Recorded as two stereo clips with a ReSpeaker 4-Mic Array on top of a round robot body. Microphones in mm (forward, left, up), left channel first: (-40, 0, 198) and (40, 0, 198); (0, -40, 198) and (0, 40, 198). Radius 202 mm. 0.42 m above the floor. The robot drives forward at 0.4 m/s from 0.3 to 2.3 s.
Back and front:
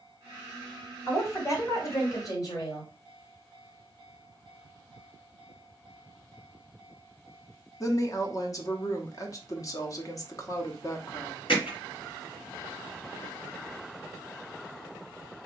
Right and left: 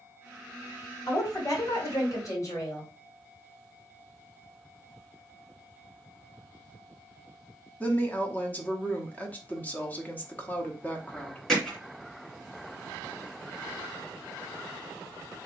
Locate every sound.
1.1 s a woman speaking: 125° right, 2 m; by 2.9 s 140° right, 2.5 m
7.8 s a woman speaking: 155° right, 1.3 m
11.5 s hammering: 175° right, 2.5 m